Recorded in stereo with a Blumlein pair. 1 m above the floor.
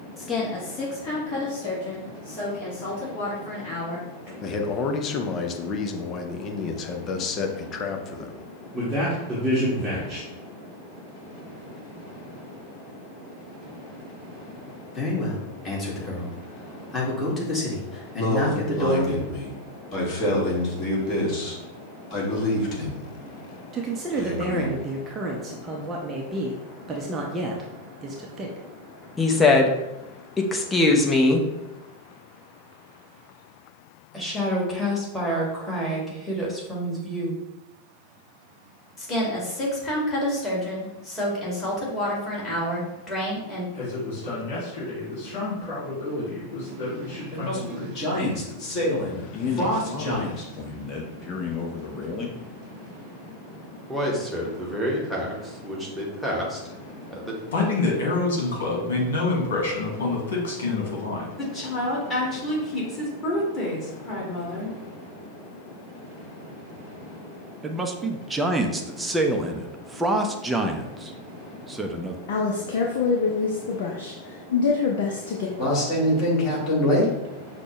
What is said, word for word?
Skin a six-pound cut of sturgeon, soak in salted water for an hour. They had already surmised the reason why the Indians had thus set a trap for them. With that, the vision vanished. Very well, answered the girl. I will go to the city and knock at the door. Love blinded me. I fell into the abyss. I believed him. To consider the bearing of the occurrence upon what may be, but is not yet, is to think. He said, "Excuse me." A shadow cast by our crag hid us from his view. Skin a six-pound cut of sturgeon, soak in salted water for an hour, drain, and... As it was done yesterday, the strong probability was that we should find the giants that sail in. Frost giants. Ned peering over the railing. Why, sir, the very acts which they passed at the... Finding that arrows and club made no impression upon the thick skin of the lion. The child actually keeps his birthdays, cried Mother. It must be giants that sail in it. Frost giants, said another. Alice carefully released the brush and did her best to get... Lost anything, Captain Blake?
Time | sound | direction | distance
0.2 | a woman speaking | 15° left | 0.7 m
4.4 | a man speaking | 30° left | 0.6 m
8.7 | a man speaking | straight ahead | 1.1 m
14.9 | a man speaking | 15° left | 1.6 m
18.2 | a man speaking | 35° left | 1.7 m
23.7 | a man speaking | 20° right | 0.6 m
29.2 | a woman speaking | 10° left | 0.7 m
34.1 | a woman speaking | straight ahead | 1.5 m
39.0 | a woman speaking | 15° left | 1.9 m
43.7 | a man speaking | 50° left | 2 m
47.3 | a man speaking | 35° left | 2 m
49.3 | a man speaking | 25° left | 0.8 m
53.9 | a man speaking | 5° right | 1.1 m
57.5 | a man speaking | 60° left | 1.5 m
61.4 | a woman speaking | 20° left | 2 m
67.6 | a man speaking | 10° right | 0.6 m
72.3 | a woman speaking | 55° left | 0.6 m
75.6 | a man speaking | 35° left | 2 m